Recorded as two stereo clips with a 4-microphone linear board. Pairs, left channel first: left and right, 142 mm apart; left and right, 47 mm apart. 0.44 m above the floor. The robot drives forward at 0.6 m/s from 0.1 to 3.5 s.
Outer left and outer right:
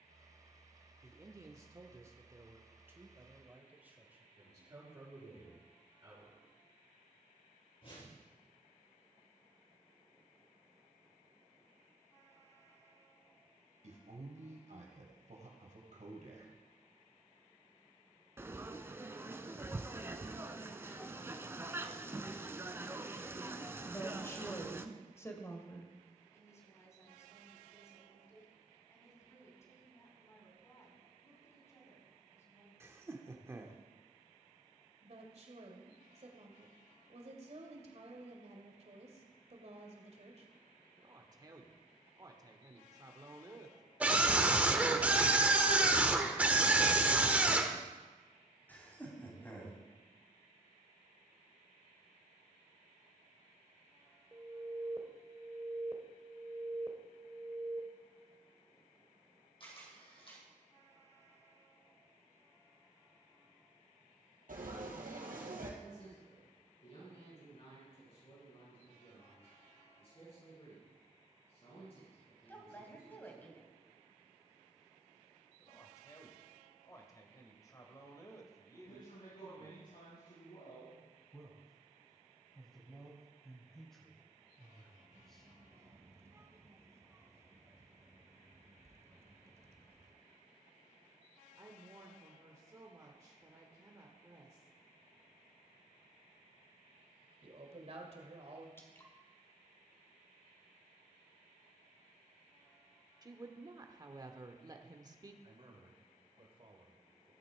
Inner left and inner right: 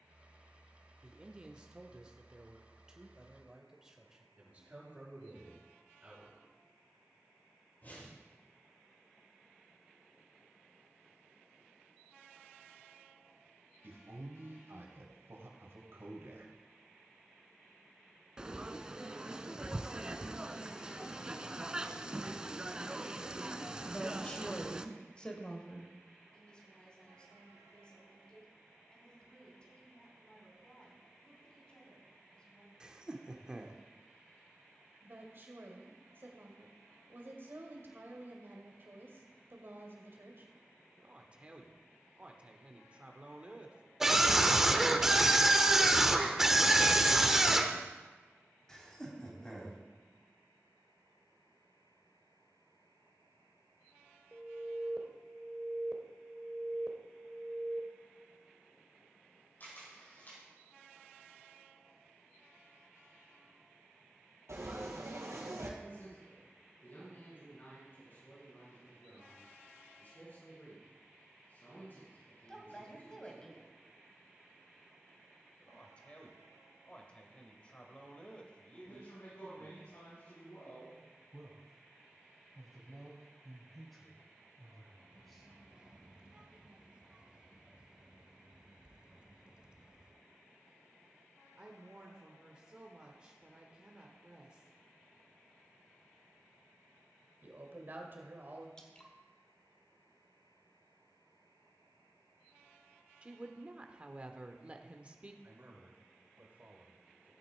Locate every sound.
1.0 s a man speaking: 20° right (ahead or behind), 0.9 m; by 4.3 s 10° right (ahead or behind), 1.4 m
4.4 s a man speaking: 25° right (ahead or behind), 5.5 m
7.8 s a whoosh: 40° left (ahead or behind), 6.5 m
13.8 s a man speaking: 60° right (ahead or behind), 2.5 m
18.4 s frying: 20° right (ahead or behind), 0.7 m
23.9 s a woman speaking: 20° left (ahead or behind), 1.7 m
26.3 s a woman speaking: 20° left (ahead or behind), 3 m
32.8 s laughter: 20° right (ahead or behind), 1.0 m
35.0 s a woman speaking: 50° right (ahead or behind), 1.9 m
41.0 s a man speaking: 25° right (ahead or behind), 1.3 m
44.0 s a scream: 10° right (ahead or behind), 0.9 m
48.7 s laughter: 15° left (ahead or behind), 3 m
54.3 s an alarm: 15° right (ahead or behind), 1.3 m
59.6 s a camera shutter: 40° left (ahead or behind), 4.5 m
64.5 s frying: 80° right, 2.5 m
65.8 s a man speaking: 45° left (ahead or behind), 6 m
72.5 s a woman speaking: 15° left (ahead or behind), 2 m
75.6 s a man speaking: 25° left (ahead or behind), 1.8 m
78.7 s a man speaking: 70° left (ahead or behind), 5 m
81.3 s a man speaking: 5° left (ahead or behind), 2.0 m
85.1 s a child speaking: 20° right (ahead or behind), 1.5 m
91.6 s a woman speaking: 20° right (ahead or behind), 1.2 m
97.4 s a man speaking: 45° right (ahead or behind), 1.8 m
98.8 s dripping: 15° left (ahead or behind), 1.5 m
103.2 s a woman speaking: 25° right (ahead or behind), 1.0 m
105.4 s a man speaking: 40° right (ahead or behind), 1.9 m